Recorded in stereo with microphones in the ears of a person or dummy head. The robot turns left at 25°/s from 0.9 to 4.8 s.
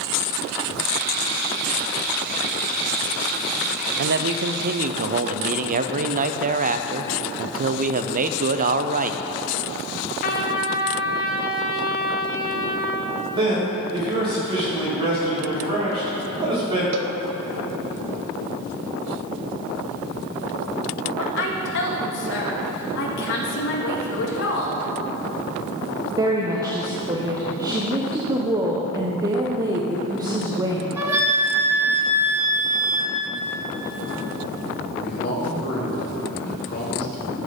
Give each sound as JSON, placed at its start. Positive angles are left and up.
{"t": 4.0, "sound": "a man speaking", "side_deg": -65, "distance_m": 0.5}
{"t": 10.2, "sound": "a trumpet", "side_deg": 50, "distance_m": 1.1}
{"t": 13.4, "sound": "a man speaking", "side_deg": -25, "distance_m": 3.5}
{"t": 16.9, "sound": "a cowbell", "side_deg": -65, "distance_m": 0.7}
{"t": 21.2, "sound": "a woman speaking", "side_deg": 70, "distance_m": 1.7}
{"t": 26.2, "sound": "a woman speaking", "side_deg": -20, "distance_m": 0.8}
{"t": 30.9, "sound": "a flute", "side_deg": -15, "distance_m": 1.1}
{"t": 34.9, "sound": "a man speaking", "side_deg": 55, "distance_m": 2.5}